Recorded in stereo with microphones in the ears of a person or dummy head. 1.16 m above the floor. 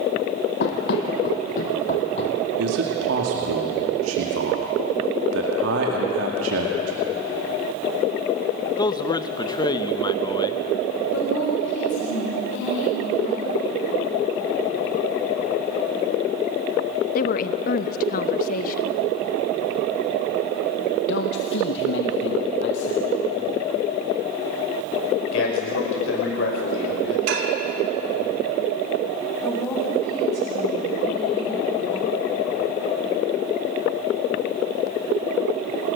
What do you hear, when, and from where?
0.6 s running footsteps: 65° left (ahead or behind), 3 m; by 2.4 s 35° left (ahead or behind), 2.5 m
2.6 s a man speaking: 80° right, 2 m
8.8 s a man speaking: 25° left (ahead or behind), 1.1 m
11.1 s a woman speaking: 85° left, 6 m
17.1 s a woman speaking: 50° left (ahead or behind), 1.0 m
21.1 s a man speaking: 65° left (ahead or behind), 1.1 m
25.3 s a man speaking: 75° left (ahead or behind), 6 m
27.3 s dishes clattering: 80° right, 2.5 m
29.4 s a woman speaking: 20° left (ahead or behind), 7.5 m